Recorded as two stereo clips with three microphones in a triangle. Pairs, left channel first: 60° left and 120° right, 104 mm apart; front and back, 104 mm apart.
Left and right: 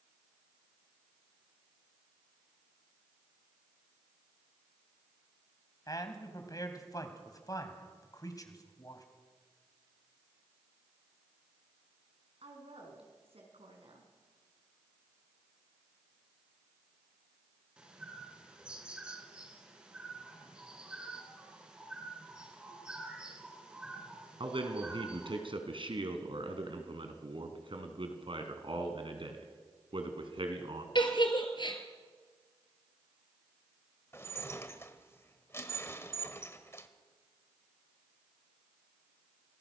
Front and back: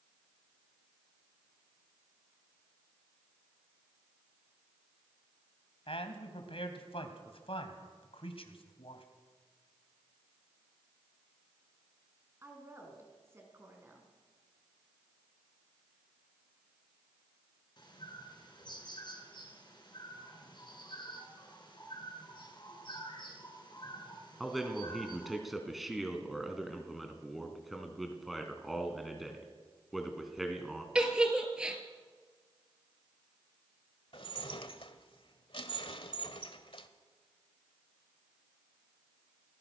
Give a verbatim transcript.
And we prepared to fight with fire the creatures of water. I rowed, said Coronel. How then will he who takes up a shield or other implement of war become a good fighter all in a day, whether with heavy arms?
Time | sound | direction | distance
5.9 | a man speaking | 10° left | 3 m
12.4 | a woman speaking | 115° right | 4.5 m
17.8 | a bird | 40° right | 5.5 m
24.4 | a man speaking | 90° right | 3 m
30.9 | a giggle | 100° left | 2.5 m
34.1 | dishes clattering | straight ahead | 1.3 m